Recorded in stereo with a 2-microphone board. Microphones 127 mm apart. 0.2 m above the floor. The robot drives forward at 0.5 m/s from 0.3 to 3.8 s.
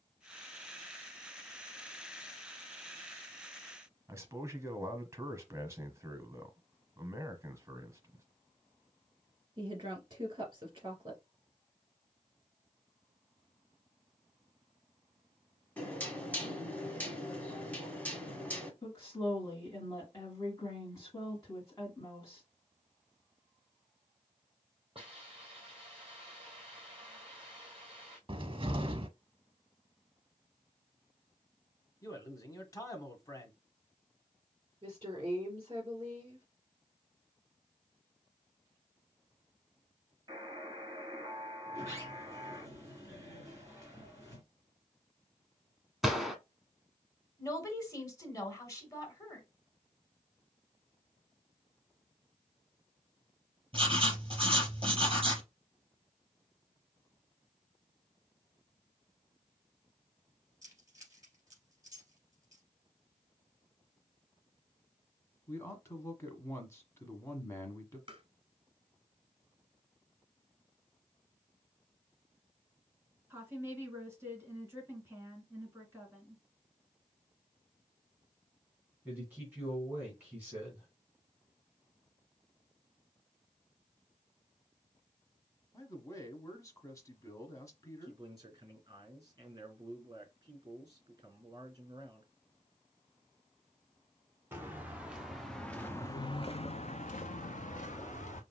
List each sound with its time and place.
4.1 s a man speaking: 20° right (ahead or behind), 1.1 m
9.6 s a woman speaking: 35° right (ahead or behind), 4 m
15.8 s knocking: 10° left (ahead or behind), 1.5 m
18.8 s a woman speaking: 25° left (ahead or behind), 1.9 m
24.9 s a hiss: 45° right (ahead or behind), 3.5 m
28.3 s a cupboard door: 40° right (ahead or behind), 0.7 m
32.0 s a man speaking: 25° left (ahead or behind), 1.3 m
34.8 s a woman speaking: 35° right (ahead or behind), 4 m
40.3 s a buzzer: 30° right (ahead or behind), 2.5 m
41.7 s a sliding door: 25° right (ahead or behind), 3 m
46.0 s a gunshot: centre (ahead or behind), 1.1 m
47.4 s a woman speaking: 25° left (ahead or behind), 1.9 m
53.7 s writing: 40° right (ahead or behind), 4 m
60.6 s keys jangling: 25° right (ahead or behind), 2.5 m
65.5 s a man speaking: 20° left (ahead or behind), 1.4 m
68.1 s tapping: 45° right (ahead or behind), 0.8 m
73.3 s a woman speaking: 20° right (ahead or behind), 2.5 m
79.0 s a man speaking: 15° right (ahead or behind), 2 m
85.7 s a man speaking: 25° left (ahead or behind), 1.1 m
88.0 s a man speaking: 30° right (ahead or behind), 3 m
94.5 s footsteps: 15° right (ahead or behind), 1.5 m; by 98.4 s 75° left (ahead or behind), 1.5 m